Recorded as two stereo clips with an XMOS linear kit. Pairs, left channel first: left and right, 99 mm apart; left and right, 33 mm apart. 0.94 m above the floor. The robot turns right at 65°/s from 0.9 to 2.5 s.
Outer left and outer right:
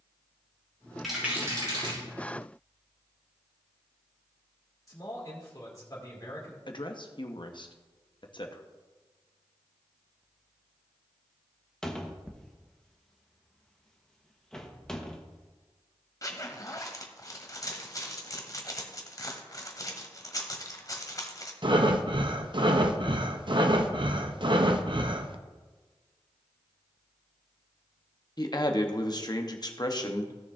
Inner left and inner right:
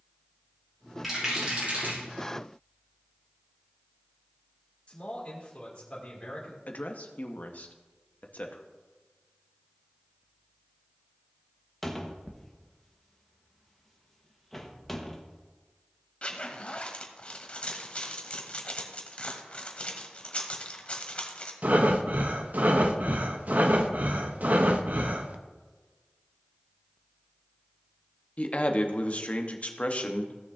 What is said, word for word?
Small influence of the American address humorist, et cetera. He added with a strange expression.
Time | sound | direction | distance
1.0 | a rattle | centre (ahead or behind) | 4.5 m
4.9 | a man speaking | 35° left (ahead or behind) | 2.5 m
6.7 | a woman speaking | 50° left (ahead or behind) | 1.1 m
11.8 | a cupboard door | 5° left (ahead or behind) | 1.1 m
16.2 | a zipper | 35° left (ahead or behind) | 1.2 m
21.6 | breathing | 55° right (ahead or behind) | 0.8 m
28.4 | a man speaking | 45° left (ahead or behind) | 1.0 m